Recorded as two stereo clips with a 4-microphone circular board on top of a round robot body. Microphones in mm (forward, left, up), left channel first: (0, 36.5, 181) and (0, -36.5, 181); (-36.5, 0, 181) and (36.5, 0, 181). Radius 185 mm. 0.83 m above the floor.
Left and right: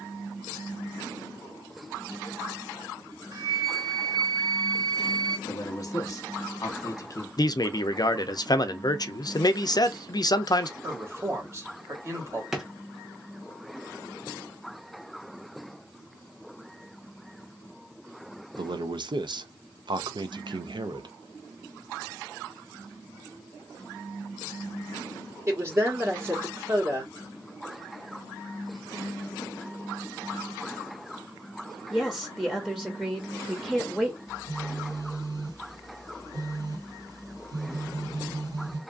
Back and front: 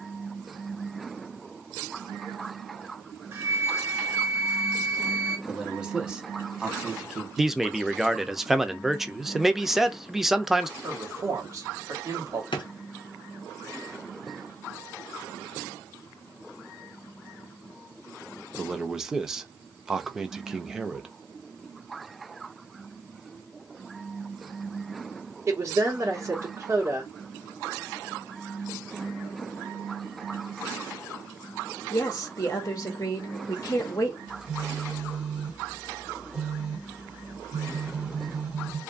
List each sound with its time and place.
3.3 s a flute: 60° right, 1.3 m
5.5 s a man speaking: 80° left, 0.9 m
7.4 s a man speaking: 85° left, 0.5 m
10.8 s a man speaking: 40° right, 1.4 m
12.5 s a drawer: 175° right, 0.5 m
18.6 s a man speaking: 85° right, 0.6 m
25.5 s a woman speaking: 50° right, 1.3 m
31.9 s a woman speaking: 170° right, 0.9 m
34.3 s a phone buzzing: 75° right, 2 m